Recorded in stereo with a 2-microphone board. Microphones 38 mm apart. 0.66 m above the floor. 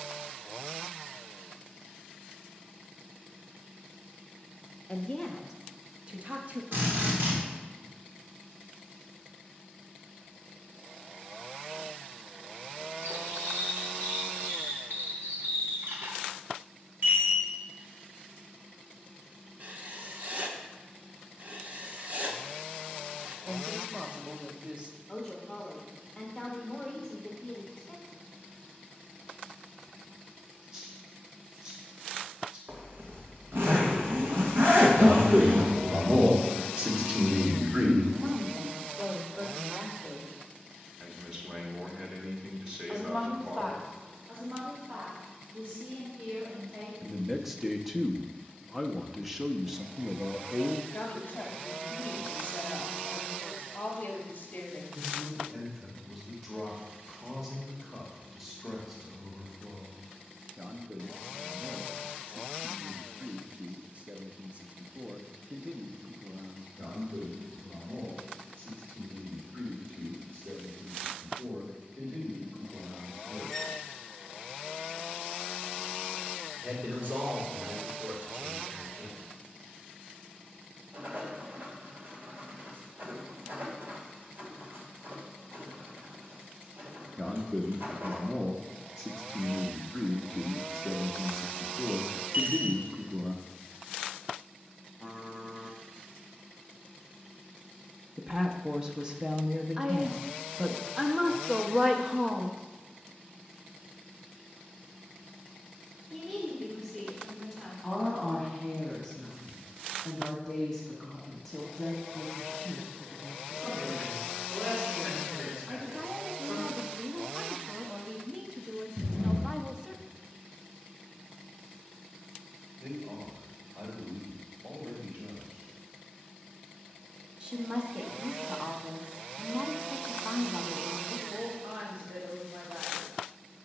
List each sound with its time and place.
4.9 s a woman speaking: 25° left (ahead or behind), 0.6 m; by 6.6 s 40° right (ahead or behind), 0.8 m
6.7 s a drill: 65° right (ahead or behind), 1.6 m
13.0 s cutlery clinking: 85° right, 1.0 m
17.0 s a chime: 55° right (ahead or behind), 2 m
19.6 s writing: 45° right (ahead or behind), 0.6 m
23.5 s a man speaking: 30° right (ahead or behind), 0.9 m
25.1 s a woman speaking: 5° left (ahead or behind), 1.0 m
30.6 s a dropped coin: 30° right (ahead or behind), 2.5 m
32.7 s a zipper: 70° right (ahead or behind), 1.7 m
35.0 s a man speaking: 35° right (ahead or behind), 1.5 m
38.1 s a woman speaking: 40° right (ahead or behind), 1.8 m
41.0 s a man speaking: 20° right (ahead or behind), 1.1 m
42.9 s a woman speaking: 15° right (ahead or behind), 1.1 m
44.3 s a woman speaking: 35° right (ahead or behind), 1.5 m
47.0 s a man speaking: centre (ahead or behind), 0.5 m
50.9 s a woman speaking: 50° left (ahead or behind), 1.0 m
54.9 s a man speaking: 5° right (ahead or behind), 1.0 m
60.6 s a man speaking: 30° right (ahead or behind), 0.6 m
66.8 s a man speaking: 65° right (ahead or behind), 2 m
73.5 s a squeak: centre (ahead or behind), 0.7 m
76.6 s a man speaking: 55° right (ahead or behind), 1.8 m
80.9 s writing: 65° right (ahead or behind), 1.7 m
87.2 s a man speaking: 5° right (ahead or behind), 0.6 m
92.3 s a chime: 55° right (ahead or behind), 0.6 m
95.0 s typing on a keyboard: 25° right (ahead or behind), 0.7 m
98.2 s a woman speaking: 15° right (ahead or behind), 0.5 m
99.8 s a woman speaking: 15° right (ahead or behind), 0.5 m
106.1 s a woman speaking: 15° right (ahead or behind), 1.4 m
107.8 s a woman speaking: 5° left (ahead or behind), 1.2 m
113.5 s a man speaking: 50° right (ahead or behind), 3 m
115.7 s a woman speaking: 15° right (ahead or behind), 0.6 m
119.0 s breathing: 30° right (ahead or behind), 3 m
122.8 s a man speaking: 65° right (ahead or behind), 1.9 m
127.4 s a woman speaking: 20° right (ahead or behind), 0.7 m
131.1 s a woman speaking: 45° right (ahead or behind), 1.0 m